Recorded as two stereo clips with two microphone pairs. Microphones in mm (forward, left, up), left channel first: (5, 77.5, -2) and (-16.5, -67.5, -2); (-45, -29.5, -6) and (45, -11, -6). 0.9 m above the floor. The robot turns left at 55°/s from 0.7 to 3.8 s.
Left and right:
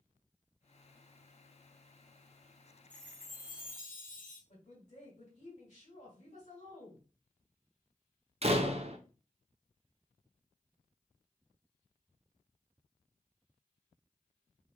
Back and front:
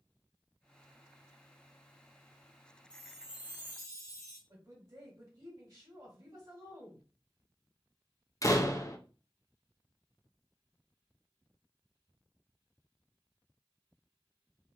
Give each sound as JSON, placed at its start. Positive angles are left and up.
{"t": 2.9, "sound": "a chime", "azimuth_deg": 110, "distance_m": 1.1}
{"t": 4.5, "sound": "a woman speaking", "azimuth_deg": 55, "distance_m": 1.9}
{"t": 8.4, "sound": "a door slam", "azimuth_deg": -130, "distance_m": 0.5}